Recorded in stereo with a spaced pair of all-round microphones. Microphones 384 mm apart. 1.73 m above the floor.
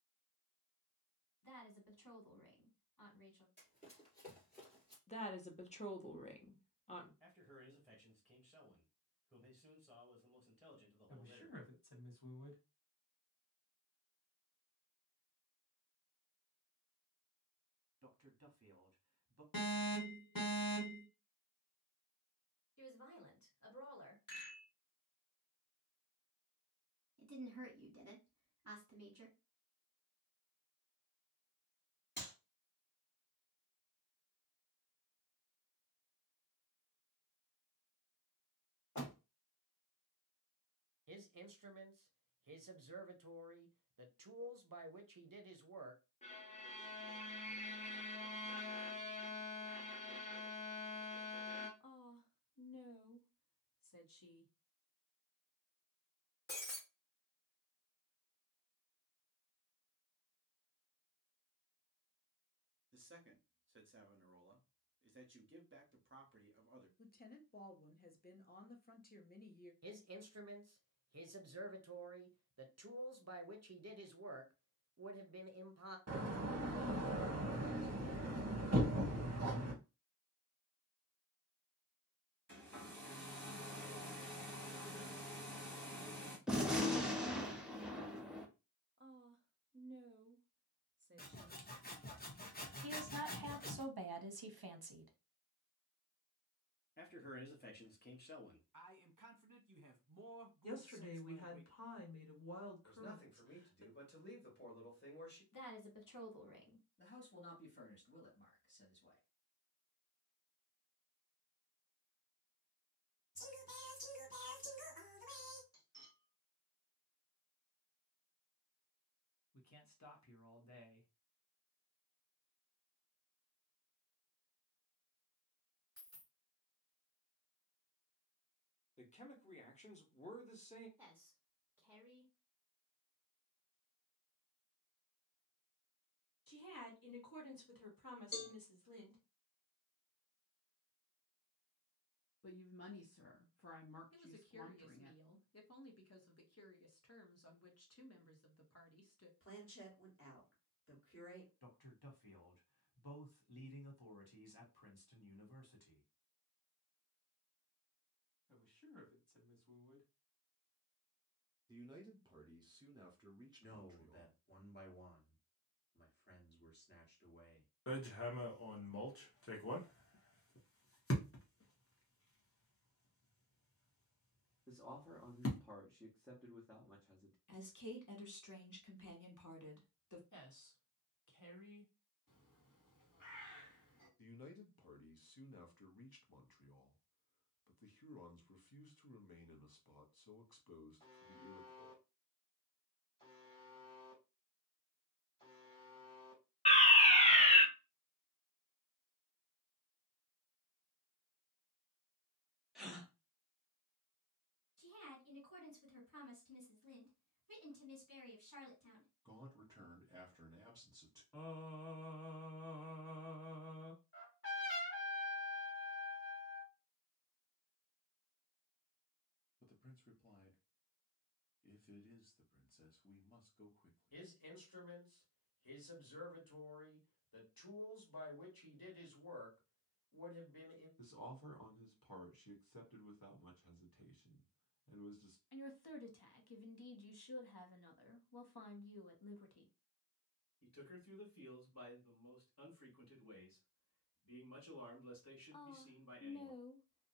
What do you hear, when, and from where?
1.4 s a woman speaking: 65° left (ahead or behind), 1.6 m
3.6 s running footsteps: 25° left (ahead or behind), 2.0 m; by 5.0 s 15° right (ahead or behind), 1.9 m
5.1 s a woman speaking: 20° left (ahead or behind), 0.6 m
7.2 s a man speaking: centre (ahead or behind), 1.1 m
11.1 s a man speaking: 85° left, 1.1 m
18.0 s a man speaking: 40° right (ahead or behind), 0.9 m
19.5 s an alarm: 60° left (ahead or behind), 1.2 m
22.8 s a woman speaking: 45° left (ahead or behind), 1.2 m
24.3 s a rattle: 25° left (ahead or behind), 1.6 m
27.2 s a woman speaking: 40° right (ahead or behind), 1.0 m
32.2 s a clap: 25° left (ahead or behind), 1.3 m
39.0 s a door slam: 45° left (ahead or behind), 1.2 m
41.1 s a man speaking: 55° right (ahead or behind), 0.5 m
46.2 s a violin: 20° left (ahead or behind), 0.6 m
51.8 s a woman speaking: 60° left (ahead or behind), 0.9 m
56.5 s breaking glass: 25° left (ahead or behind), 1.3 m
62.9 s a man speaking: 30° right (ahead or behind), 0.8 m
67.0 s a woman speaking: 25° left (ahead or behind), 0.6 m
69.8 s a man speaking: 40° right (ahead or behind), 0.6 m
76.1 s a door slam: 40° right (ahead or behind), 0.7 m
82.5 s a hair dryer: 35° right (ahead or behind), 1.3 m
86.5 s a gunshot: centre (ahead or behind), 0.6 m
89.0 s a woman speaking: 30° right (ahead or behind), 0.7 m
91.2 s sawing: 25° left (ahead or behind), 0.7 m
92.8 s a woman speaking: 70° right (ahead or behind), 0.6 m
97.0 s a man speaking: 25° left (ahead or behind), 0.8 m
98.7 s a man speaking: 55° right (ahead or behind), 0.7 m
100.6 s a woman speaking: 40° left (ahead or behind), 1.1 m
102.8 s a man speaking: 25° left (ahead or behind), 1.5 m
105.5 s a woman speaking: 55° left (ahead or behind), 1.0 m
107.0 s a man speaking: 25° left (ahead or behind), 1.7 m
113.3 s singing: 40° left (ahead or behind), 2 m
115.7 s cutlery clinking: 10° left (ahead or behind), 1.4 m
119.5 s a man speaking: 45° left (ahead or behind), 0.9 m
126.0 s a dropped coin: centre (ahead or behind), 1.8 m
129.0 s a man speaking: 20° left (ahead or behind), 0.8 m
131.0 s a woman speaking: 5° right (ahead or behind), 1.1 m
136.5 s a woman speaking: 60° left (ahead or behind), 1.2 m
138.3 s a cowbell: 60° left (ahead or behind), 0.9 m
142.4 s a woman speaking: 40° left (ahead or behind), 0.5 m
144.1 s a woman speaking: 40° left (ahead or behind), 0.9 m
149.4 s a woman speaking: 35° left (ahead or behind), 1.3 m
151.6 s a man speaking: 75° left (ahead or behind), 1.0 m
158.5 s a man speaking: 5° left (ahead or behind), 1.3 m
161.7 s a man speaking: 10° right (ahead or behind), 0.9 m
163.6 s a man speaking: 25° left (ahead or behind), 1.1 m
167.9 s hammering: 35° left (ahead or behind), 0.7 m
174.7 s a man speaking: 5° left (ahead or behind), 0.8 m
177.5 s a woman speaking: 50° left (ahead or behind), 0.9 m
180.3 s a woman speaking: 50° left (ahead or behind), 1.1 m
182.3 s a bird: 55° left (ahead or behind), 1.2 m
184.2 s a man speaking: 65° left (ahead or behind), 0.8 m
191.0 s a buzzer: 10° left (ahead or behind), 1.5 m
196.7 s a fire alarm: 15° left (ahead or behind), 0.6 m
202.8 s a gasp: centre (ahead or behind), 0.8 m
204.8 s a woman speaking: 55° left (ahead or behind), 1.6 m
209.2 s a man speaking: 10° right (ahead or behind), 0.9 m
211.3 s singing: 10° left (ahead or behind), 2.0 m
214.1 s a trumpet: 30° left (ahead or behind), 1.0 m
219.6 s a man speaking: 25° left (ahead or behind), 0.7 m
224.1 s a man speaking: 65° left (ahead or behind), 1.3 m
231.0 s a man speaking: 65° left (ahead or behind), 1.1 m
235.5 s a woman speaking: 75° left (ahead or behind), 0.7 m
240.6 s a man speaking: 50° left (ahead or behind), 1.4 m
245.5 s a woman speaking: 15° left (ahead or behind), 0.5 m